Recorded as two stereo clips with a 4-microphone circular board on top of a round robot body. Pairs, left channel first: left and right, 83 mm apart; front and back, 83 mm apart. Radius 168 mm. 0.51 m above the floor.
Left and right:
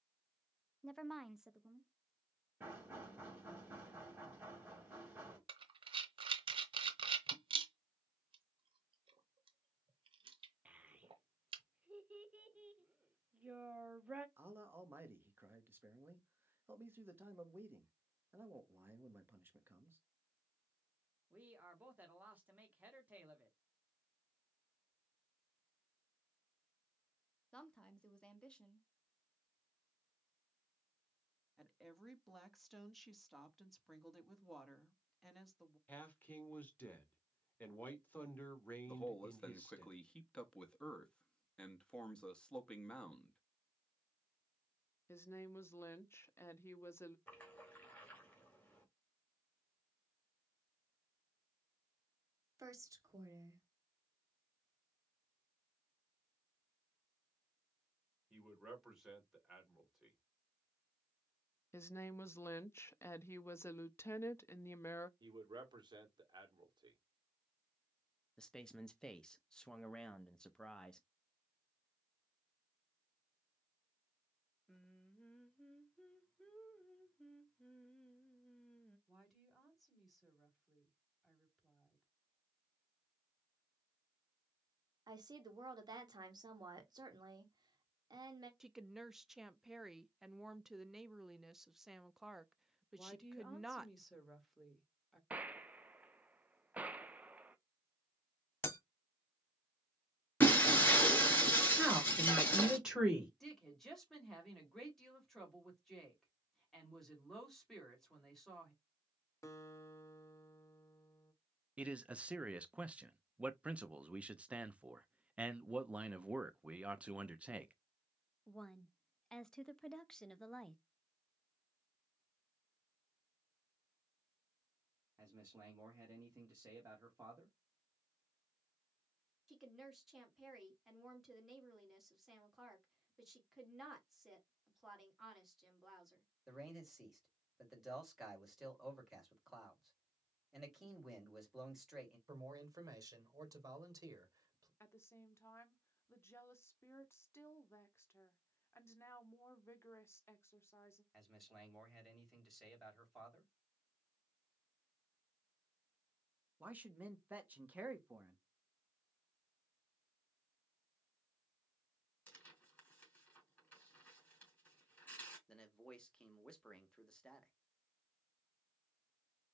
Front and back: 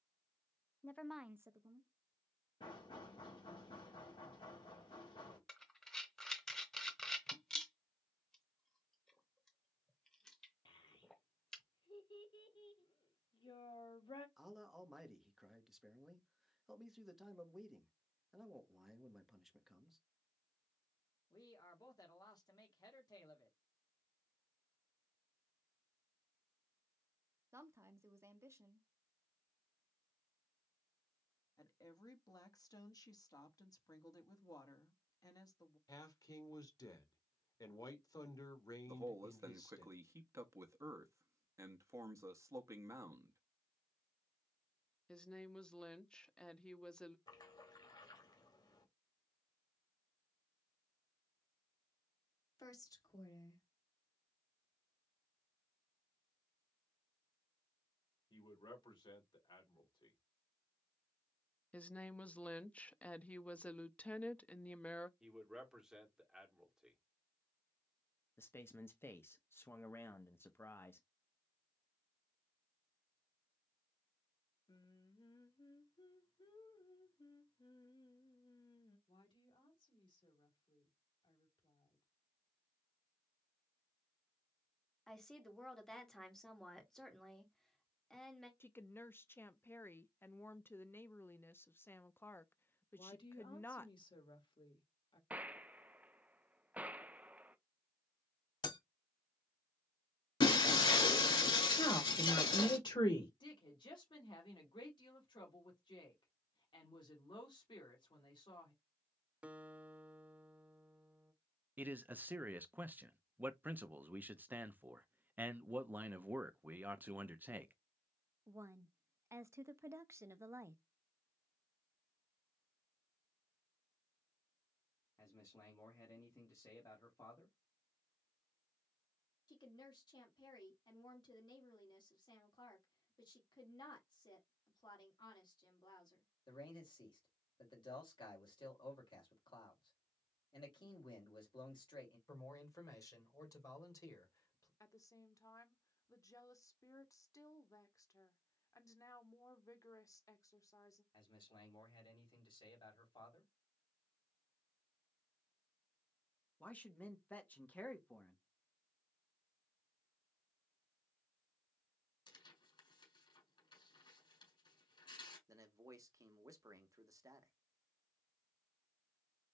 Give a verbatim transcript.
"Never mind," said the woman. You're right. Allah Almighty, he cried despairingly. Help me through the time of waiting, and I won't whine when my punishment comes. We are both at a loss to make head or tail of it. Sometimes it was ambition. At every black stone she stopped and sprinkled it with water, and as the half-king was dead, and white thunder rained, the hole is then quickly heaped up with earth, and forms a sloping mound. His name was Lynch, and he was a... First quarter. He would represent the Admiralty. His name was Lynch, and he was a lieutenant in the American... He would represent the Admiralty. The spaceman's face swung around in surprise. Why do you answer me so roughly? I replied. I see the world at that time somewhat, certainly, and she could nurse Champ Perry and warm to the neighborliness of Sam Clark, but Why she do you could answer not. Me so roughly? I... How can I eat a tree? Dick had just been having a great deal of trouble with Jake, and was in low spirits when they saw him. It is a serious question what principles we should stand for, and what line of work we ought to undertake. one. As to the production of the light. Has Miss Langmore had anything to say about her father? She could nurse Champ Perry and warm to the neighborliness of Sam Clark, but she could not sit applauding honest Jim Blauser. The rain had ceased, but the dull sky was still overcast with clouds, and a keen wind was blowing straight in. For more information or to volunteer. At the same time, the jealous spirit still vexed her, and now more vigorous exercising. Has Miss Langmore had anything to say about her father? Why should men fetch and carry for him? Then a voice came whispering through the static.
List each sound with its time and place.
0.8 s a woman speaking: 20° left, 0.8 m; by 1.9 s 165° right, 1.1 m
2.6 s knocking: 20° right, 3 m
5.5 s breathing: 85° right, 0.8 m
10.7 s a child speaking: 15° right, 1.1 m
14.4 s a man speaking: 100° right, 1.3 m
21.3 s a man speaking: 25° right, 1.6 m
27.5 s a woman speaking: 160° left, 1.3 m
31.6 s a woman speaking: straight ahead, 1.7 m
35.9 s a man speaking: 25° left, 1.9 m
38.9 s a man speaking: 160° left, 1.1 m
45.1 s a woman speaking: 70° left, 1.1 m
47.3 s a splash: 25° left, 2.5 m
52.6 s a woman speaking: 45° right, 1.6 m
58.3 s a man speaking: 5° right, 3.5 m
61.7 s a woman speaking: 60° left, 0.8 m
65.2 s a man speaking: 95° right, 1.8 m
68.4 s a man speaking: 20° left, 0.8 m
74.7 s singing: 10° left, 1.2 m
79.1 s a woman speaking: straight ahead, 4 m
85.1 s a woman speaking: 85° right, 1.9 m
88.6 s a woman speaking: 10° right, 0.7 m
93.0 s a woman speaking: straight ahead, 2 m
95.3 s a gunshot: 135° right, 0.9 m
98.6 s breaking glass: 30° left, 1.3 m
100.4 s breaking glass: 25° left, 2 m
101.8 s a woman speaking: 10° right, 3.5 m
103.4 s a woman speaking: 5° left, 3 m
109.4 s a guitar: 115° left, 1.2 m
111.8 s a man speaking: 145° right, 0.7 m
118.5 s a woman speaking: 170° left, 0.9 m
125.2 s a man speaking: 35° right, 1.9 m
129.5 s a woman speaking: straight ahead, 2.5 m
136.5 s a man speaking: 5° right, 2.5 m
142.3 s a man speaking: 45° right, 2 m
144.8 s a woman speaking: 40° left, 1.4 m
151.1 s a man speaking: 5° left, 3.5 m
156.6 s a man speaking: 45° right, 1.4 m
162.3 s tearing paper: 20° left, 4 m
165.5 s a man speaking: 165° left, 1.4 m